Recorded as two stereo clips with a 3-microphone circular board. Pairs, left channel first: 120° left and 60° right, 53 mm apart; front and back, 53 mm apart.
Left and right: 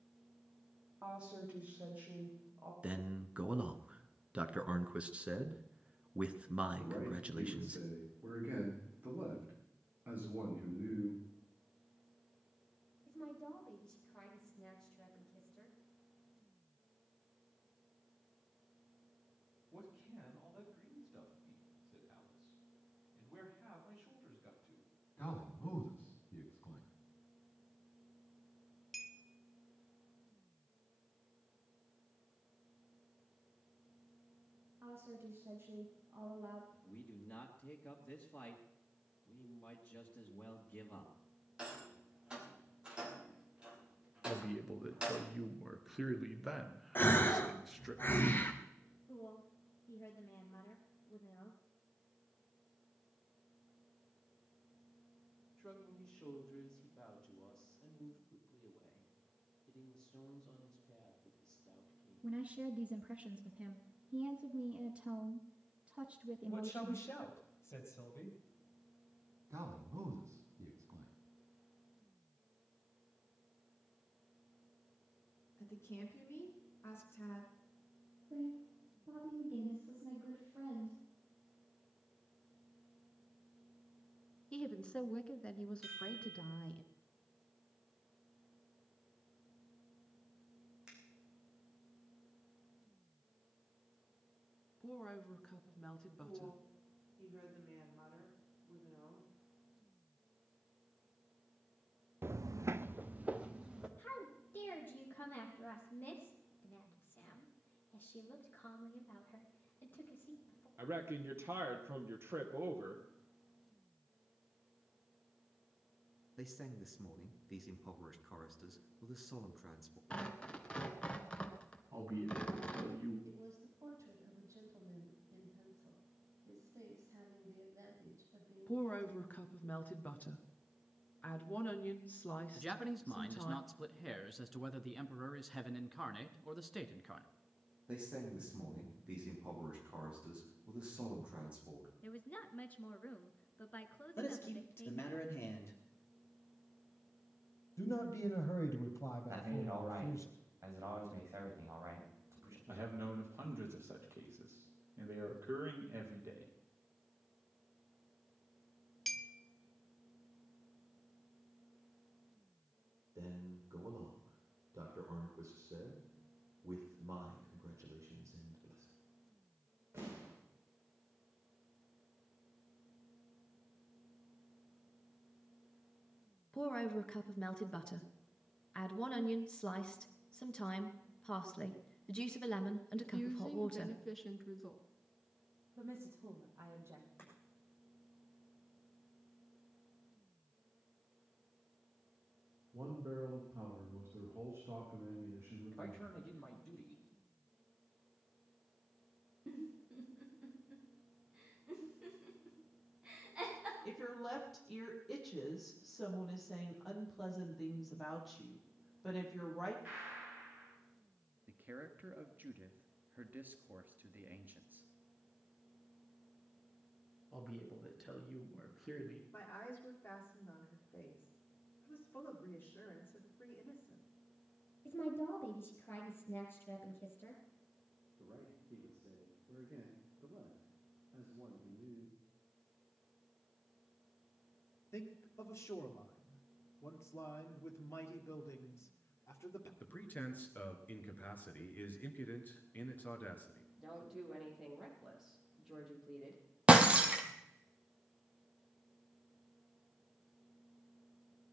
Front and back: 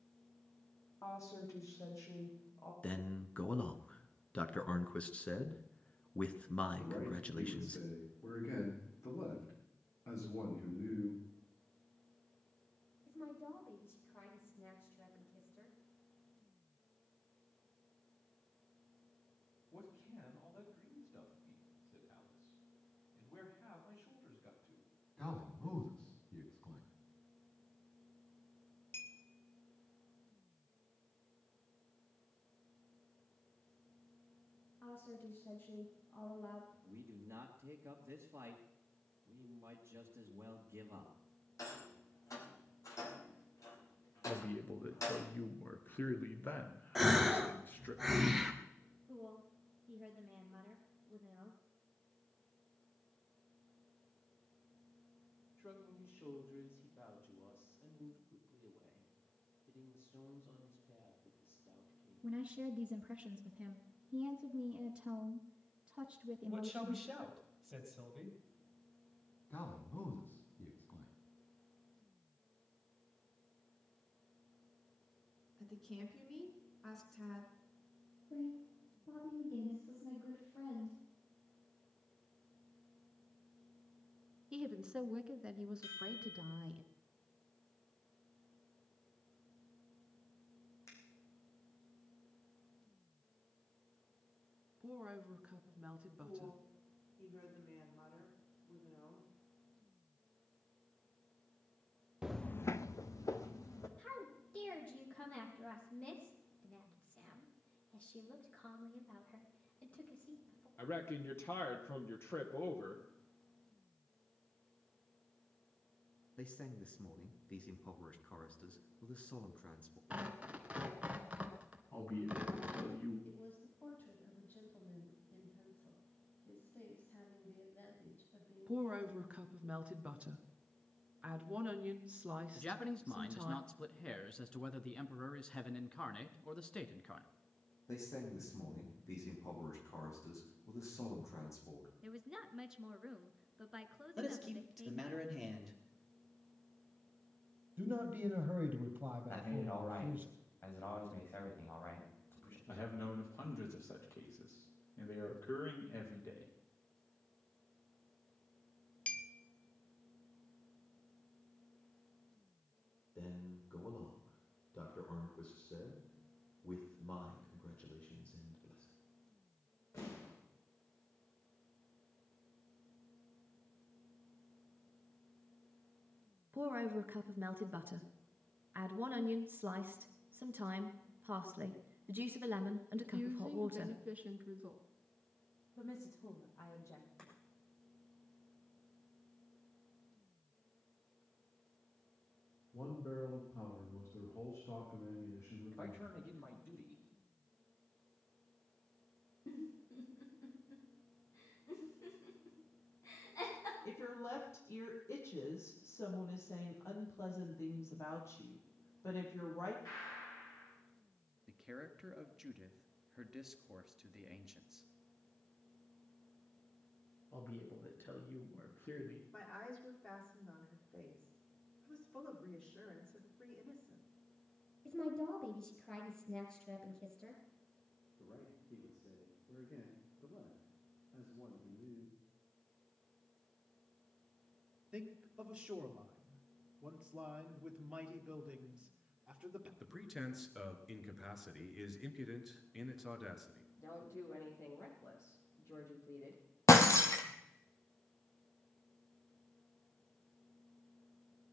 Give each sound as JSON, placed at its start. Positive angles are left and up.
{"t": 1.0, "sound": "a woman speaking", "azimuth_deg": 10, "distance_m": 6.0}
{"t": 2.8, "sound": "a man speaking", "azimuth_deg": -30, "distance_m": 1.2}
{"t": 6.8, "sound": "a man speaking", "azimuth_deg": -5, "distance_m": 8.0}
{"t": 13.1, "sound": "a woman speaking", "azimuth_deg": 40, "distance_m": 7.0}
{"t": 19.7, "sound": "a man speaking", "azimuth_deg": 20, "distance_m": 8.0}
{"t": 25.2, "sound": "a man speaking", "azimuth_deg": 70, "distance_m": 7.5}
{"t": 28.9, "sound": "a clink", "azimuth_deg": 30, "distance_m": 1.4}
{"t": 34.8, "sound": "a woman speaking", "azimuth_deg": -35, "distance_m": 3.0}
{"t": 36.7, "sound": "a man speaking", "azimuth_deg": 175, "distance_m": 2.0}
{"t": 41.6, "sound": "a rattle", "azimuth_deg": 10, "distance_m": 4.5}
{"t": 44.2, "sound": "a man speaking", "azimuth_deg": 25, "distance_m": 1.9}
{"t": 47.0, "sound": "a gasp", "azimuth_deg": 95, "distance_m": 1.5}
{"t": 49.1, "sound": "a woman speaking", "azimuth_deg": 85, "distance_m": 2.5}
{"t": 55.6, "sound": "a woman speaking", "azimuth_deg": 40, "distance_m": 6.0}
{"t": 62.2, "sound": "a woman speaking", "azimuth_deg": -120, "distance_m": 1.4}
{"t": 66.5, "sound": "a man speaking", "azimuth_deg": 90, "distance_m": 4.0}
{"t": 69.5, "sound": "a man speaking", "azimuth_deg": -50, "distance_m": 5.0}
{"t": 75.6, "sound": "a woman speaking", "azimuth_deg": 80, "distance_m": 5.0}
{"t": 78.3, "sound": "a woman speaking", "azimuth_deg": -5, "distance_m": 6.0}
{"t": 84.5, "sound": "a woman speaking", "azimuth_deg": 135, "distance_m": 1.1}
{"t": 85.8, "sound": "a chime", "azimuth_deg": 25, "distance_m": 8.0}
{"t": 90.9, "sound": "a finger snap", "azimuth_deg": 15, "distance_m": 5.0}
{"t": 94.8, "sound": "a woman speaking", "azimuth_deg": 165, "distance_m": 1.1}
{"t": 96.2, "sound": "a woman speaking", "azimuth_deg": 15, "distance_m": 9.0}
{"t": 102.2, "sound": "footsteps", "azimuth_deg": -105, "distance_m": 0.6}
{"t": 104.0, "sound": "a woman speaking", "azimuth_deg": 65, "distance_m": 4.5}
{"t": 110.8, "sound": "a man speaking", "azimuth_deg": -30, "distance_m": 2.5}
{"t": 116.4, "sound": "a man speaking", "azimuth_deg": 25, "distance_m": 1.7}
{"t": 120.1, "sound": "tearing paper", "azimuth_deg": 150, "distance_m": 1.7}
{"t": 121.9, "sound": "a man speaking", "azimuth_deg": -45, "distance_m": 7.0}
{"t": 123.2, "sound": "a woman speaking", "azimuth_deg": -55, "distance_m": 4.0}
{"t": 128.7, "sound": "a woman speaking", "azimuth_deg": 135, "distance_m": 1.2}
{"t": 132.6, "sound": "a man speaking", "azimuth_deg": 30, "distance_m": 1.1}
{"t": 137.9, "sound": "a man speaking", "azimuth_deg": 5, "distance_m": 6.5}
{"t": 142.0, "sound": "a woman speaking", "azimuth_deg": 110, "distance_m": 1.3}
{"t": 144.2, "sound": "a man speaking", "azimuth_deg": 90, "distance_m": 3.0}
{"t": 147.8, "sound": "a man speaking", "azimuth_deg": 120, "distance_m": 2.5}
{"t": 149.3, "sound": "a man speaking", "azimuth_deg": -40, "distance_m": 8.0}
{"t": 152.7, "sound": "a man speaking", "azimuth_deg": -25, "distance_m": 4.5}
{"t": 159.1, "sound": "a clink", "azimuth_deg": 35, "distance_m": 0.8}
{"t": 163.2, "sound": "a man speaking", "azimuth_deg": -50, "distance_m": 4.0}
{"t": 169.9, "sound": "an explosion", "azimuth_deg": -20, "distance_m": 7.0}
{"t": 176.5, "sound": "a woman speaking", "azimuth_deg": 180, "distance_m": 1.7}
{"t": 182.9, "sound": "a woman speaking", "azimuth_deg": -155, "distance_m": 1.5}
{"t": 185.8, "sound": "a woman speaking", "azimuth_deg": -20, "distance_m": 5.0}
{"t": 187.2, "sound": "chopping", "azimuth_deg": 70, "distance_m": 6.0}
{"t": 192.7, "sound": "a man speaking", "azimuth_deg": -25, "distance_m": 5.0}
{"t": 195.7, "sound": "a man speaking", "azimuth_deg": 40, "distance_m": 6.5}
{"t": 199.5, "sound": "a giggle", "azimuth_deg": 15, "distance_m": 6.0}
{"t": 203.8, "sound": "a woman speaking", "azimuth_deg": 30, "distance_m": 4.5}
{"t": 209.8, "sound": "a gunshot", "azimuth_deg": 0, "distance_m": 9.5}
{"t": 211.5, "sound": "a man speaking", "azimuth_deg": -100, "distance_m": 1.5}
{"t": 217.3, "sound": "a man speaking", "azimuth_deg": 25, "distance_m": 2.5}
{"t": 219.3, "sound": "a woman speaking", "azimuth_deg": 65, "distance_m": 6.0}
{"t": 224.8, "sound": "a woman speaking", "azimuth_deg": 75, "distance_m": 7.5}
{"t": 228.2, "sound": "a man speaking", "azimuth_deg": -25, "distance_m": 4.0}
{"t": 234.9, "sound": "a man speaking", "azimuth_deg": 110, "distance_m": 2.5}
{"t": 239.8, "sound": "a man speaking", "azimuth_deg": 95, "distance_m": 2.0}
{"t": 243.8, "sound": "a woman speaking", "azimuth_deg": 20, "distance_m": 5.0}
{"t": 246.7, "sound": "breaking glass", "azimuth_deg": 5, "distance_m": 2.0}